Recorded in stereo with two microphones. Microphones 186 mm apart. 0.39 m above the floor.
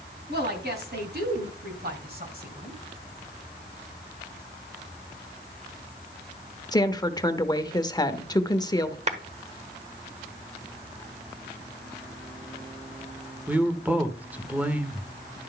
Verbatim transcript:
Well, I guess they do, replied the saucy one. Sandford turned away his head to conceal. We were both to blame,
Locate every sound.
0.3 s a woman speaking: 65° right (ahead or behind), 3.5 m; by 2.8 s 55° right (ahead or behind), 2 m
6.7 s a woman speaking: 20° left (ahead or behind), 0.8 m
9.1 s a clap: 40° right (ahead or behind), 1.1 m
13.5 s a woman speaking: 10° right (ahead or behind), 0.8 m